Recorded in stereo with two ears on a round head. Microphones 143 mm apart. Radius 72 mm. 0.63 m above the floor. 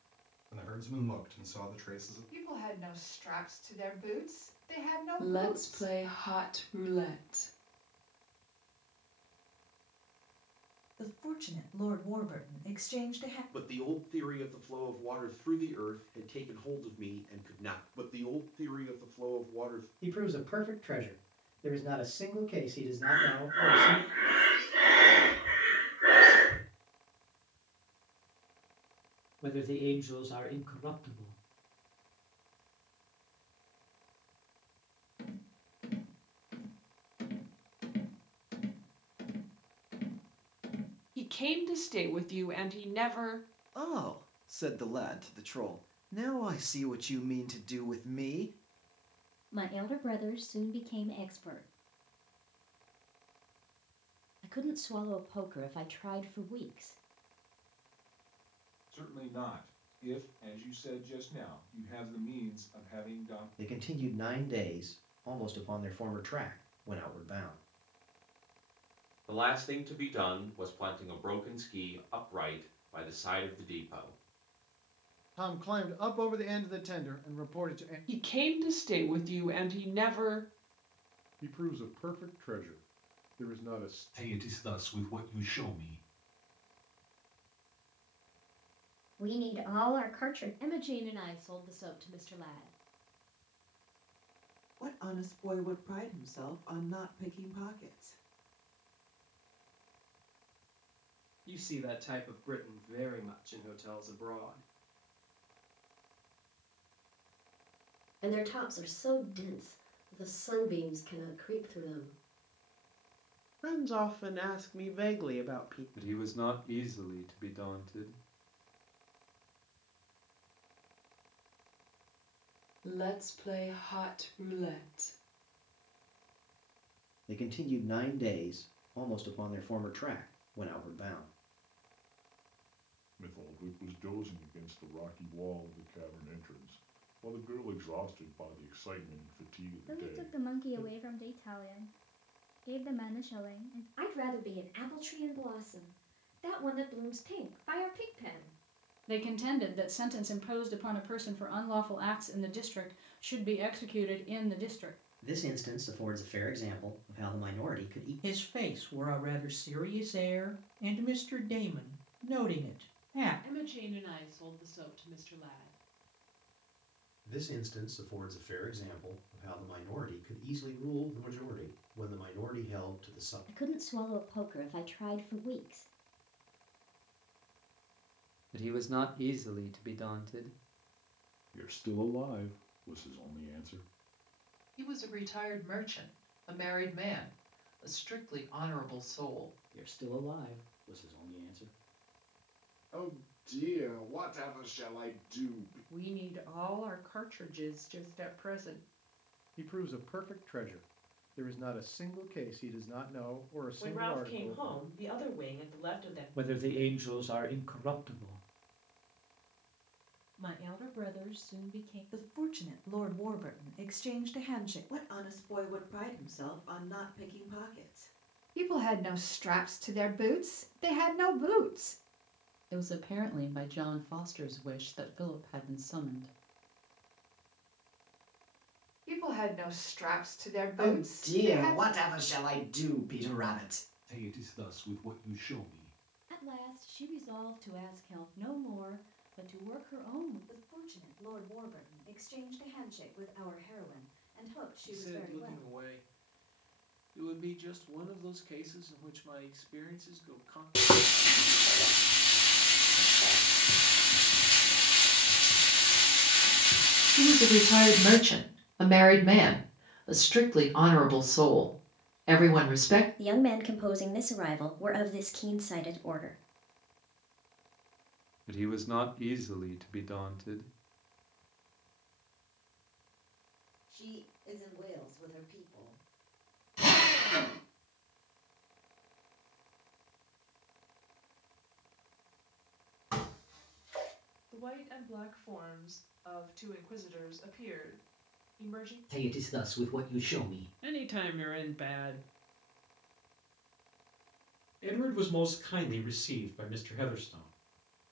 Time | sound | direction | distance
0.5 | a man speaking | 10° right (ahead or behind) | 2 m
2.3 | a woman speaking | 30° left (ahead or behind) | 3 m
5.2 | a woman speaking | 30° left (ahead or behind) | 1.2 m
11.0 | a woman speaking | 20° left (ahead or behind) | 1.2 m
13.5 | a man speaking | 5° left (ahead or behind) | 1.1 m
17.9 | a man speaking | 15° right (ahead or behind) | 0.8 m
20.0 | a man speaking | 5° left (ahead or behind) | 1.8 m
23.0 | breathing | 20° right (ahead or behind) | 1.7 m
29.4 | a man speaking | 20° left (ahead or behind) | 1.8 m
35.2 | a rattle | 60° left (ahead or behind) | 0.6 m
41.2 | a woman speaking | centre (ahead or behind) | 0.8 m
43.8 | a man speaking | centre (ahead or behind) | 0.6 m
49.5 | a woman speaking | 30° left (ahead or behind) | 0.6 m
54.4 | a woman speaking | 30° right (ahead or behind) | 0.6 m
58.9 | a man speaking | 15° left (ahead or behind) | 2.5 m
63.6 | a man speaking | 30° right (ahead or behind) | 1.0 m
69.3 | a man speaking | 20° right (ahead or behind) | 1.5 m
75.4 | a man speaking | centre (ahead or behind) | 0.5 m
78.1 | a woman speaking | 25° right (ahead or behind) | 0.8 m
81.4 | a man speaking | 10° right (ahead or behind) | 0.6 m
84.1 | a man speaking | 15° left (ahead or behind) | 3 m
89.2 | a woman speaking | 15° left (ahead or behind) | 1.2 m
90.6 | a woman speaking | 5° right (ahead or behind) | 0.7 m
94.8 | a woman speaking | 20° left (ahead or behind) | 1.8 m
101.5 | a man speaking | 30° right (ahead or behind) | 1.3 m
108.2 | a woman speaking | 30° left (ahead or behind) | 2.5 m
113.6 | a woman speaking | centre (ahead or behind) | 0.6 m
116.0 | a man speaking | 20° left (ahead or behind) | 0.9 m
122.8 | a woman speaking | 45° left (ahead or behind) | 1.5 m
127.3 | a man speaking | 35° left (ahead or behind) | 0.6 m
133.2 | a man speaking | 15° right (ahead or behind) | 0.8 m
139.9 | a woman speaking | 20° left (ahead or behind) | 0.6 m
144.0 | a woman speaking | 50° right (ahead or behind) | 1.1 m
149.1 | a woman speaking | 35° right (ahead or behind) | 0.9 m
155.2 | a man speaking | 50° right (ahead or behind) | 1.0 m
158.2 | a man speaking | 25° right (ahead or behind) | 1.0 m
163.4 | a woman speaking | 50° right (ahead or behind) | 1.3 m
167.2 | a man speaking | 30° left (ahead or behind) | 2.5 m
173.5 | a woman speaking | 40° left (ahead or behind) | 0.6 m
178.5 | a man speaking | 25° right (ahead or behind) | 0.6 m
181.5 | a man speaking | 15° left (ahead or behind) | 0.5 m
184.8 | a woman speaking | 20° left (ahead or behind) | 2.5 m
189.7 | a man speaking | 30° right (ahead or behind) | 1.5 m
192.9 | a man speaking | 15° left (ahead or behind) | 1.3 m
195.9 | a woman speaking | 15° right (ahead or behind) | 0.7 m
199.6 | a man speaking | 10° left (ahead or behind) | 0.5 m
203.8 | a woman speaking | 25° left (ahead or behind) | 2.5 m
206.3 | a man speaking | 10° right (ahead or behind) | 0.8 m
210.4 | a woman speaking | 35° right (ahead or behind) | 0.9 m
212.1 | a woman speaking | 5° right (ahead or behind) | 0.8 m
214.9 | a woman speaking | 45° left (ahead or behind) | 0.9 m
218.6 | a woman speaking | 30° right (ahead or behind) | 0.6 m
222.7 | a woman speaking | 25° right (ahead or behind) | 0.8 m
229.1 | a woman speaking | 5° right (ahead or behind) | 2 m
230.8 | a man speaking | 5° left (ahead or behind) | 1.7 m
234.1 | a man speaking | 20° right (ahead or behind) | 1.2 m
236.3 | a woman speaking | 45° right (ahead or behind) | 0.9 m
240.5 | a woman speaking | 25° left (ahead or behind) | 3 m
244.8 | a man speaking | 30° right (ahead or behind) | 1.0 m
250.8 | frying | 35° left (ahead or behind) | 0.7 m
257.2 | a woman speaking | 5° right (ahead or behind) | 1.2 m
263.2 | a woman speaking | 5° right (ahead or behind) | 0.7 m
268.5 | a man speaking | 5° left (ahead or behind) | 0.6 m
273.9 | a woman speaking | 30° left (ahead or behind) | 2 m
276.8 | a drill | 45° left (ahead or behind) | 1.9 m
283.1 | dishes clattering | 10° left (ahead or behind) | 3 m
284.5 | a woman speaking | centre (ahead or behind) | 1.7 m
289.1 | a man speaking | 45° left (ahead or behind) | 2.0 m
290.8 | a woman speaking | 40° right (ahead or behind) | 0.7 m
294.8 | a man speaking | 45° left (ahead or behind) | 2.5 m